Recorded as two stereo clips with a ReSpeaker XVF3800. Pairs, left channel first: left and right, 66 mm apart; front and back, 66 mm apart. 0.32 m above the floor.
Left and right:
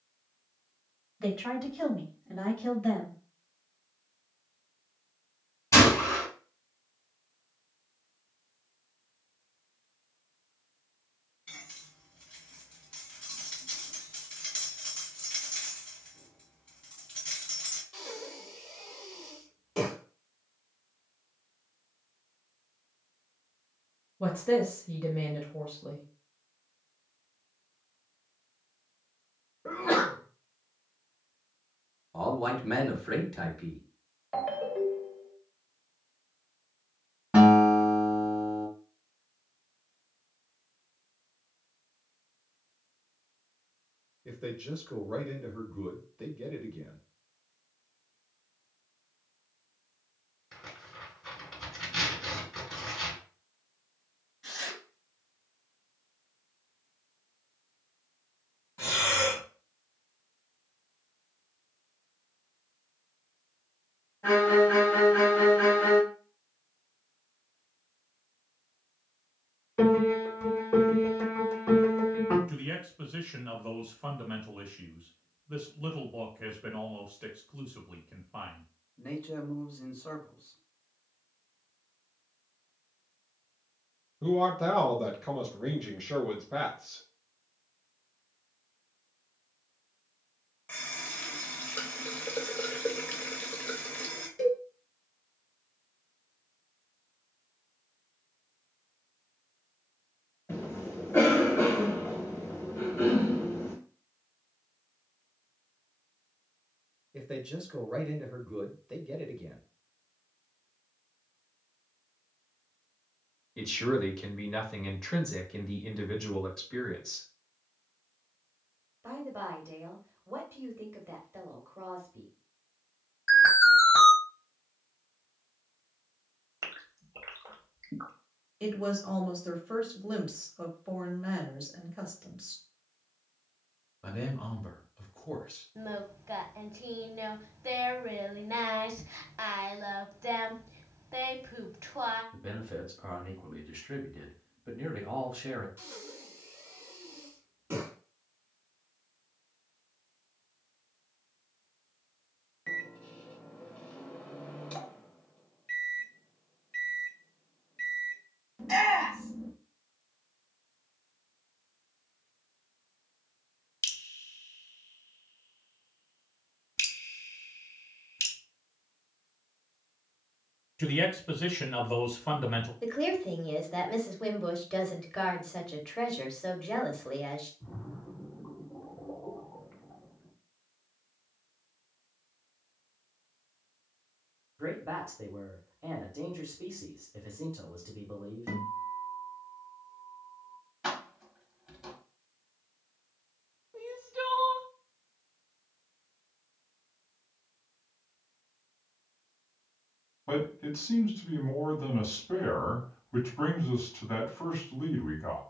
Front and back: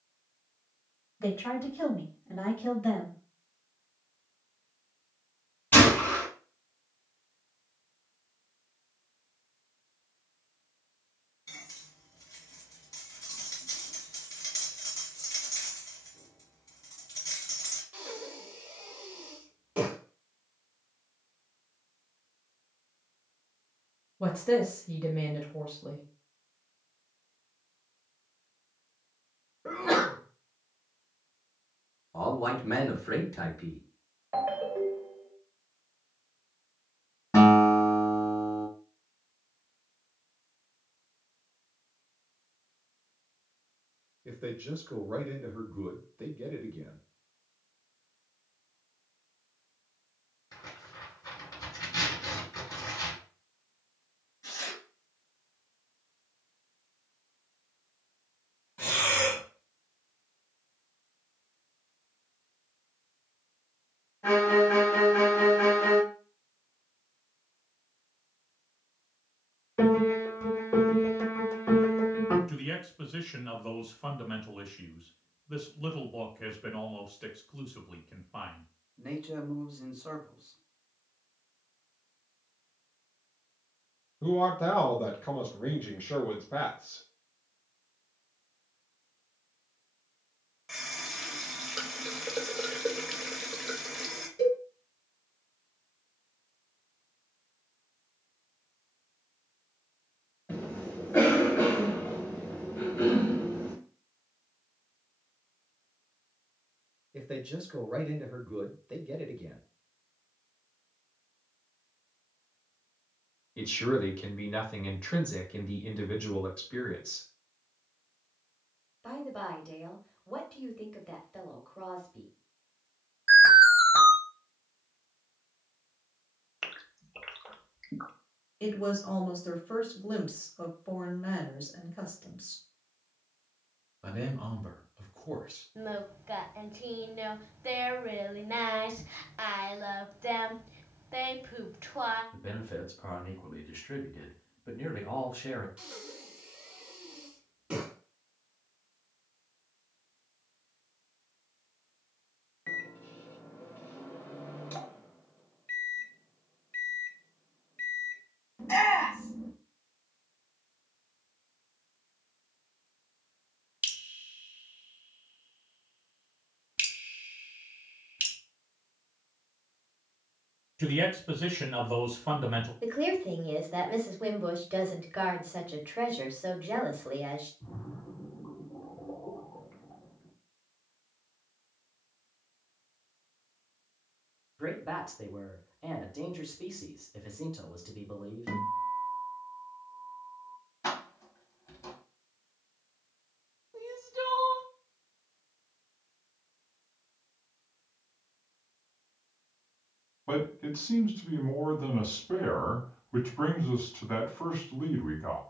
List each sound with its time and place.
1.2 s a woman speaking: 5° right, 1.9 m; by 3.2 s 65° left, 1.6 m
5.7 s a gunshot: 50° left, 2.5 m
11.5 s cutlery clinking: 15° left, 1.7 m
17.9 s breathing: 165° left, 1.3 m
24.2 s a woman speaking: 50° left, 1.0 m
29.6 s a sneeze: 85° left, 1.1 m
32.1 s a man speaking: 5° left, 1.7 m
34.3 s a ringtone: straight behind, 0.9 m
37.3 s a guitar: 20° right, 1.7 m
44.2 s a man speaking: 155° right, 0.9 m
50.5 s tearing paper: 5° left, 2 m
54.4 s tearing paper: straight ahead, 2.5 m
58.8 s breathing: 45° left, 2.5 m
64.2 s a violin: 40° left, 2 m
69.8 s a piano: 40° left, 2 m
72.5 s a man speaking: 100° right, 0.8 m
79.0 s a man speaking: 115° left, 0.9 m
84.2 s a man speaking: 10° right, 0.9 m
90.7 s a running tap: 100° left, 0.7 m
94.4 s a cowbell: 5° left, 2.5 m
100.5 s a cough: 50° left, 1.9 m
107.1 s a man speaking: 140° right, 0.9 m
113.6 s a man speaking: 25° left, 1.4 m
119.0 s a woman speaking: 70° right, 1.3 m
123.3 s an alarm: 15° left, 2.5 m
126.6 s a gasp: 95° right, 0.7 m
128.6 s a woman speaking: 30° right, 1.5 m
134.0 s a man speaking: 125° left, 1.4 m
135.8 s singing: 130° right, 0.6 m
142.3 s a man speaking: 30° right, 1.6 m
145.8 s breathing: 115° right, 1.3 m
152.7 s a microwave: 30° left, 0.9 m
158.6 s a shout: 5° right, 1.5 m
163.8 s dripping: 125° left, 0.7 m
170.8 s a man speaking: 145° left, 1.1 m
172.8 s a woman speaking: 155° left, 1.0 m
177.6 s a splash: 30° left, 2.0 m
184.6 s a man speaking: 95° right, 1.2 m
188.5 s a guitar: 105° right, 1.3 m
190.8 s keys jangling: 10° right, 1.3 m
193.7 s crying: 160° right, 0.5 m
200.3 s a man speaking: 45° left, 2.5 m